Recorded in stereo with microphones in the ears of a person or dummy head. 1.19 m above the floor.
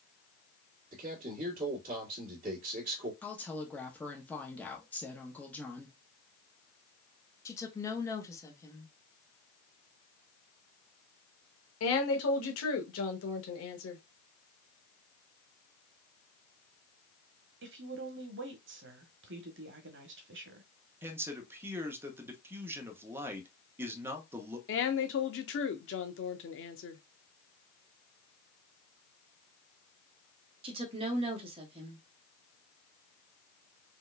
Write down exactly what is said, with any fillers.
The captain here told Thompson to take six courses. I'll telegraph her and find out, said Uncle John. She took no notice of him. And they told you true, John Thornton answered. If you would only wait, sir, pleaded the agonized Fisher. Hence it appears that the diffusion of light is not the look. And they told you true, John Thornton answered. She took no notice of him.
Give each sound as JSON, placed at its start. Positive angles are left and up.
{"t": 0.9, "sound": "a man speaking", "side_deg": -35, "distance_m": 2.5}
{"t": 3.2, "sound": "a woman speaking", "side_deg": 10, "distance_m": 1.0}
{"t": 7.5, "sound": "a woman speaking", "side_deg": 20, "distance_m": 1.5}
{"t": 11.8, "sound": "a woman speaking", "side_deg": 70, "distance_m": 1.2}
{"t": 17.6, "sound": "a woman speaking", "side_deg": -55, "distance_m": 0.9}
{"t": 21.0, "sound": "a man speaking", "side_deg": -10, "distance_m": 1.0}
{"t": 24.7, "sound": "a woman speaking", "side_deg": 60, "distance_m": 0.8}
{"t": 30.6, "sound": "a woman speaking", "side_deg": -30, "distance_m": 2.0}